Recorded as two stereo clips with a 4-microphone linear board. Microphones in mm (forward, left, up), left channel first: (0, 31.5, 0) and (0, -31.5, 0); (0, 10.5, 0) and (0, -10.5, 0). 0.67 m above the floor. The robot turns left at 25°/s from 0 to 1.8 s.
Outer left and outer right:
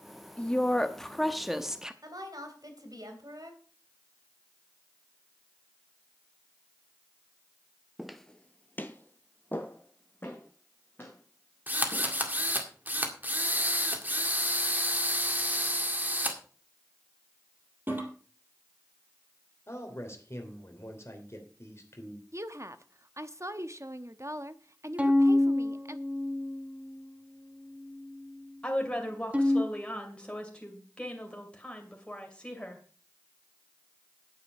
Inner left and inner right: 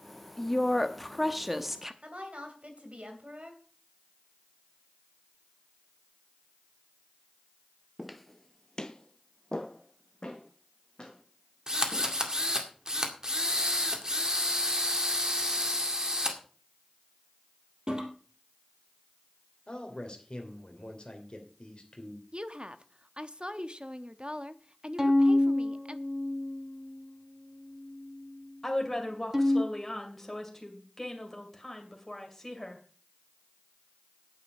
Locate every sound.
0.4 s a woman speaking: 25° left, 0.7 m; by 1.9 s 10° right, 0.7 m
2.0 s a woman speaking: 80° right, 3 m
8.0 s footsteps: 5° right (ahead or behind), 0.7 m; by 12.1 s 30° left (ahead or behind), 5 m
11.7 s a drill: 30° right (ahead or behind), 2 m
17.9 s a toilet flushing: 35° right (ahead or behind), 3 m
19.7 s a man speaking: 45° left (ahead or behind), 3 m
22.3 s a woman speaking: 50° right (ahead or behind), 0.8 m
25.0 s a violin: 20° right (ahead or behind), 1.3 m
28.6 s a woman speaking: 15° left (ahead or behind), 2.5 m